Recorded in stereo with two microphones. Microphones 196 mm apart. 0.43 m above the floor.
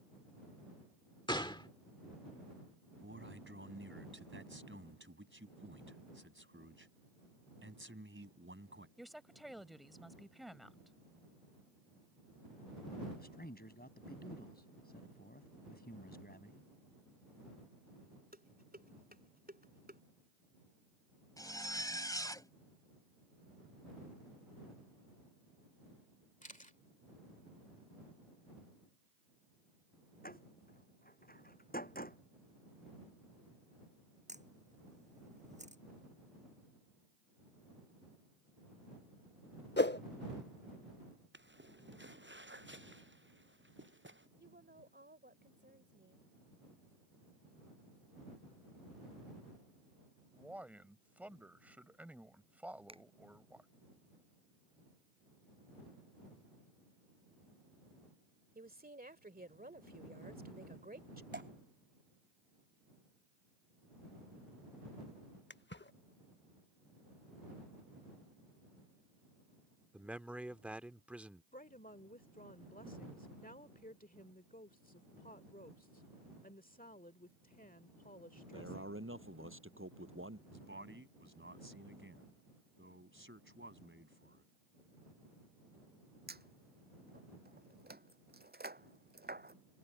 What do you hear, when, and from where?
1.3 s a gunshot: 25° left (ahead or behind)
3.0 s a man speaking: 70° right (ahead or behind)
9.0 s a woman speaking: centre (ahead or behind)
13.2 s a man speaking: 50° left (ahead or behind)
18.3 s dishes clattering: 45° right (ahead or behind)
21.4 s a zipper: 15° left (ahead or behind)
26.4 s a camera shutter: 40° left (ahead or behind)
30.2 s a door slam: 45° left (ahead or behind)
34.3 s a camera shutter: 35° right (ahead or behind)
39.8 s a whoosh: 60° left (ahead or behind)
41.3 s footsteps: 60° right (ahead or behind); by 44.3 s 65° right (ahead or behind)
44.4 s a woman speaking: 55° right (ahead or behind)
50.4 s a man speaking: 5° right (ahead or behind)
52.9 s a finger snap: 25° right (ahead or behind)
58.5 s a woman speaking: 45° right (ahead or behind)
61.3 s dripping: 60° right (ahead or behind)
65.5 s a splash: 60° left (ahead or behind)
69.9 s a man speaking: 5° right (ahead or behind)
71.5 s a woman speaking: 45° left (ahead or behind)
78.5 s a man speaking: 85° right
80.5 s a man speaking: 70° right (ahead or behind)
86.3 s a squeak: 50° right (ahead or behind)